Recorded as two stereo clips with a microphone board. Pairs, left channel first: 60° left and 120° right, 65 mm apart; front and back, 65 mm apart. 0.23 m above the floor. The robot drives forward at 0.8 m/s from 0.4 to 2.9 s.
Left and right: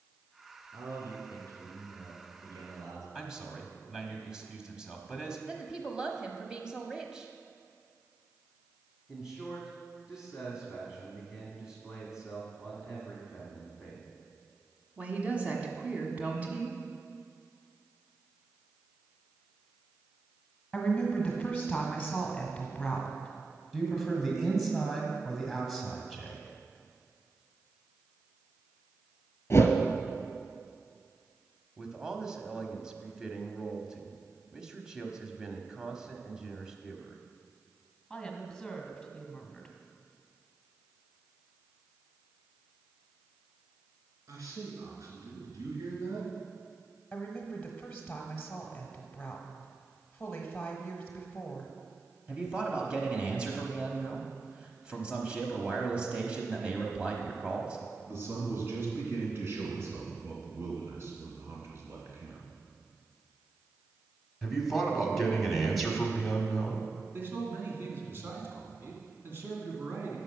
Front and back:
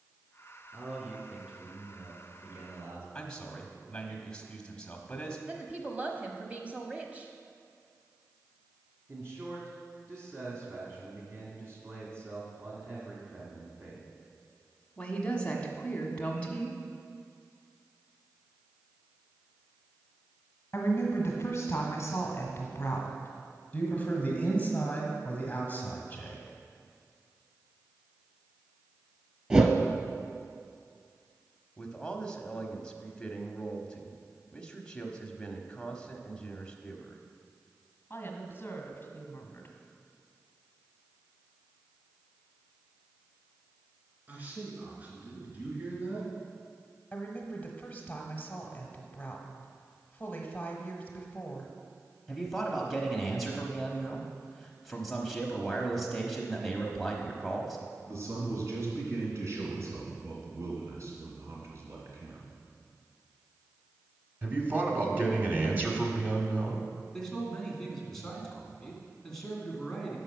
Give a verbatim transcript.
I'm sorry, Lanyard excused himself, but as That the people love him for being so rich. In short, dissatisfaction began to display itself on every feminine face. Why, he does act queer, don't he? I remember the first time I saw Ethel Broughton. Do you prefer the inside or the outside, Jake? With all this elegance befitting royalty, mister Childs has been a constant and generous giver. "I have observed," he murmured. I say, Oxenden, did you hear that? I remember the first time I saw Ethel Broughton, fully five years before. Have you thought about getting an answer from the unknown? From some ship or wireless station that may reply to your calls? The sun was just beginning to show itself above the wilderness when the hunters left camp. Have you thought about getting an answer from the unknown? They smoked many things besides coffee and served a variety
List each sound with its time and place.
0.7 s a man speaking: 95° right, 2.5 m; by 3.0 s 130° right, 3 m
3.1 s a man speaking: 55° right, 1.3 m
5.5 s a woman speaking: 175° right, 1.0 m
9.1 s a man speaking: 165° left, 1.7 m
15.0 s a woman speaking: 65° right, 1.4 m
20.7 s a woman speaking: 20° right, 1.5 m
23.7 s a man speaking: 35° right, 1.8 m
29.5 s a whoosh: 110° left, 1.1 m
31.8 s a man speaking: 55° right, 1.0 m
38.1 s a woman speaking: 30° right, 1.8 m
44.3 s a man speaking: 120° right, 3 m
47.1 s a woman speaking: 20° left, 1.1 m
52.3 s a man speaking: 90° right, 1.0 m
58.1 s a man speaking: 155° right, 3 m
64.4 s a man speaking: 150° left, 1.3 m
67.1 s a man speaking: 80° right, 2.5 m